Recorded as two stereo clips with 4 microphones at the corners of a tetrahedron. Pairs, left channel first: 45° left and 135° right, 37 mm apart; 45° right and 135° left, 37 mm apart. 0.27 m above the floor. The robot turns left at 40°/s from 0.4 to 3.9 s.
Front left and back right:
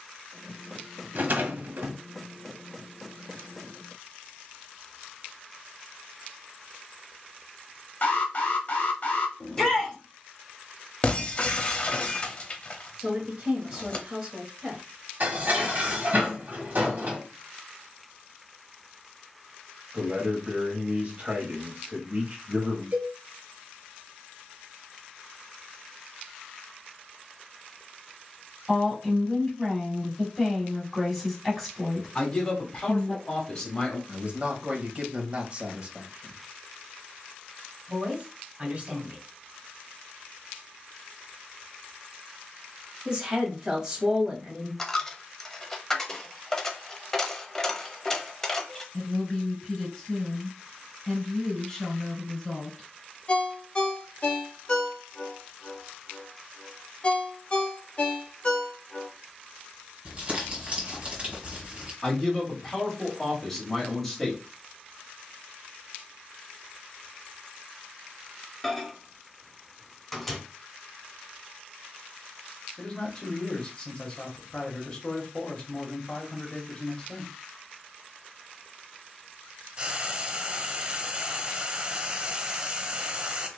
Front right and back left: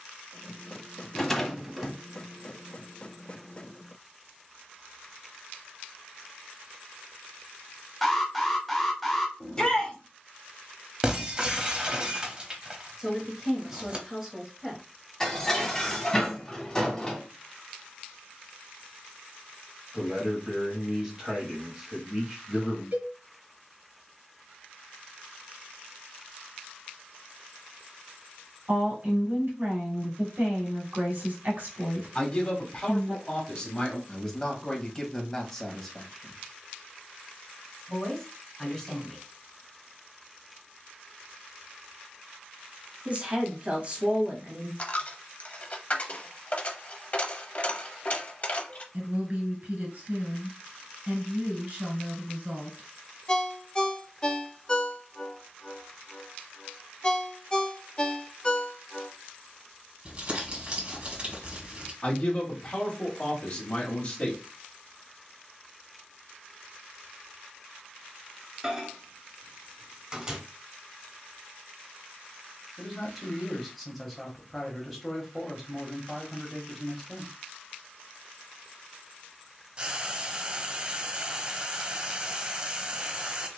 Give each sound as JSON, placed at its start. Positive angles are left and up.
{"t": 1.1, "sound": "a rattle", "azimuth_deg": -115, "distance_m": 0.7}
{"t": 8.0, "sound": "an alarm", "azimuth_deg": 40, "distance_m": 0.9}
{"t": 9.4, "sound": "a shout", "azimuth_deg": -20, "distance_m": 1.6}
{"t": 11.0, "sound": "breaking glass", "azimuth_deg": 85, "distance_m": 0.7}
{"t": 13.0, "sound": "a woman speaking", "azimuth_deg": -165, "distance_m": 1.5}
{"t": 15.2, "sound": "dishes clattering", "azimuth_deg": -115, "distance_m": 1.2}
{"t": 19.9, "sound": "a man speaking", "azimuth_deg": -170, "distance_m": 1.4}
{"t": 22.9, "sound": "a cowbell", "azimuth_deg": 180, "distance_m": 2.0}
{"t": 28.7, "sound": "a woman speaking", "azimuth_deg": 140, "distance_m": 1.8}
{"t": 32.1, "sound": "a man speaking", "azimuth_deg": -15, "distance_m": 1.3}
{"t": 34.1, "sound": "a man speaking", "azimuth_deg": -115, "distance_m": 1.1}
{"t": 37.9, "sound": "a woman speaking", "azimuth_deg": -105, "distance_m": 1.8}
{"t": 43.0, "sound": "a woman speaking", "azimuth_deg": 165, "distance_m": 1.4}
{"t": 44.8, "sound": "a dropped coin", "azimuth_deg": -25, "distance_m": 0.6}
{"t": 48.9, "sound": "a woman speaking", "azimuth_deg": 115, "distance_m": 2.5}
{"t": 53.3, "sound": "a ringtone", "azimuth_deg": 5, "distance_m": 0.8}
{"t": 60.0, "sound": "crumpling", "azimuth_deg": -175, "distance_m": 2.5}
{"t": 62.0, "sound": "a man speaking", "azimuth_deg": -30, "distance_m": 1.3}
{"t": 68.6, "sound": "a microwave", "azimuth_deg": 130, "distance_m": 0.7}
{"t": 72.8, "sound": "a man speaking", "azimuth_deg": 45, "distance_m": 0.9}
{"t": 79.8, "sound": "frying", "azimuth_deg": 180, "distance_m": 0.6}